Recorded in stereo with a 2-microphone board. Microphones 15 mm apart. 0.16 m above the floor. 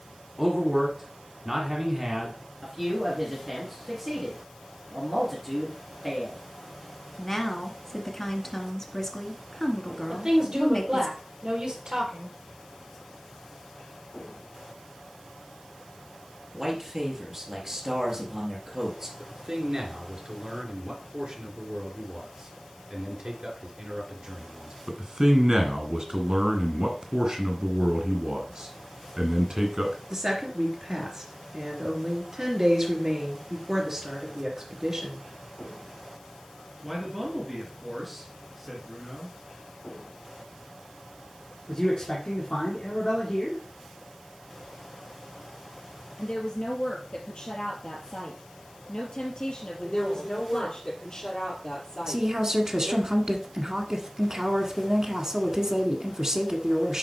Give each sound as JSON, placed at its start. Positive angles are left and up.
{"t": 0.4, "sound": "a man speaking", "side_deg": -15, "distance_m": 1.7}
{"t": 2.6, "sound": "a man speaking", "side_deg": -5, "distance_m": 2.0}
{"t": 7.2, "sound": "a woman speaking", "side_deg": 25, "distance_m": 1.7}
{"t": 10.1, "sound": "a woman speaking", "side_deg": -55, "distance_m": 4.5}
{"t": 16.5, "sound": "a man speaking", "side_deg": -25, "distance_m": 3.0}
{"t": 19.2, "sound": "a man speaking", "side_deg": -45, "distance_m": 2.5}
{"t": 24.9, "sound": "a man speaking", "side_deg": -45, "distance_m": 2.0}
{"t": 30.1, "sound": "a woman speaking", "side_deg": -30, "distance_m": 3.0}
{"t": 36.8, "sound": "a man speaking", "side_deg": -5, "distance_m": 1.9}
{"t": 41.7, "sound": "a man speaking", "side_deg": 45, "distance_m": 2.0}
{"t": 46.2, "sound": "a woman speaking", "side_deg": 65, "distance_m": 4.0}
{"t": 49.8, "sound": "a woman speaking", "side_deg": 55, "distance_m": 4.5}
{"t": 52.1, "sound": "a woman speaking", "side_deg": -35, "distance_m": 1.4}